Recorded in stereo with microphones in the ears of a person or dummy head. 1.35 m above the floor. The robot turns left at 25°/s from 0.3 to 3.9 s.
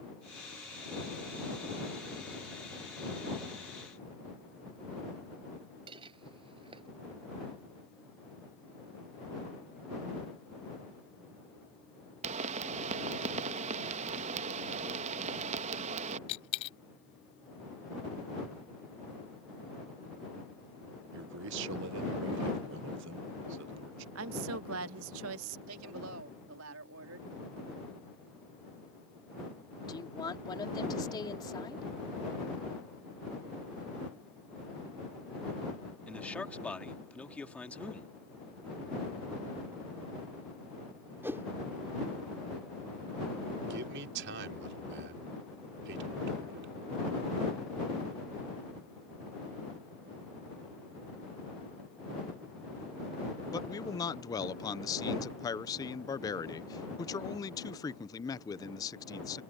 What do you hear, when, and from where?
5.9 s dishes clattering: 30° right (ahead or behind)
12.2 s a pop: 35° right (ahead or behind)
16.3 s a dropped coin: 30° left (ahead or behind)
21.1 s a man speaking: 70° right (ahead or behind)
24.1 s a woman speaking: 75° right (ahead or behind)
25.7 s a woman speaking: 75° right (ahead or behind)
29.9 s a woman speaking: 20° left (ahead or behind)
36.1 s a man speaking: 5° left (ahead or behind)
41.2 s a whoosh: 10° right (ahead or behind)
43.7 s a man speaking: 60° right (ahead or behind)
53.5 s a man speaking: 20° left (ahead or behind)